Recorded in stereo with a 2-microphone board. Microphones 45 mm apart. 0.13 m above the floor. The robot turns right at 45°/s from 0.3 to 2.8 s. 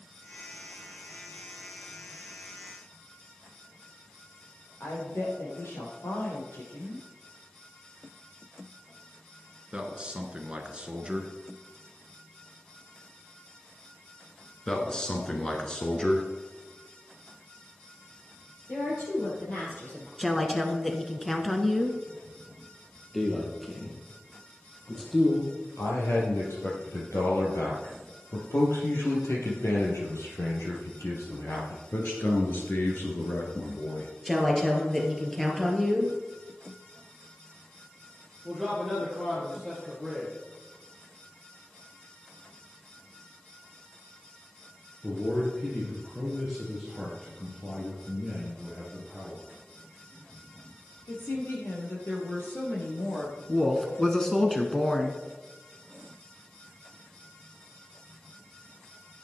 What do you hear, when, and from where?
4.8 s a woman speaking: 75° left (ahead or behind), 4.5 m
9.7 s a man speaking: 20° right (ahead or behind), 1.5 m
14.7 s a man speaking: 20° left (ahead or behind), 1.5 m
18.7 s a woman speaking: 45° left (ahead or behind), 4 m
20.2 s a woman speaking: 10° left (ahead or behind), 1.2 m
23.1 s a man speaking: 5° left (ahead or behind), 3.5 m
25.8 s a man speaking: 65° left (ahead or behind), 3 m
31.9 s a man speaking: 50° left (ahead or behind), 2.5 m
34.2 s a woman speaking: 10° left (ahead or behind), 2.5 m
38.5 s a man speaking: 5° left (ahead or behind), 3.5 m
45.0 s a man speaking: 10° left (ahead or behind), 3 m
51.1 s a woman speaking: 55° left (ahead or behind), 3 m
53.5 s a woman speaking: 10° left (ahead or behind), 1.1 m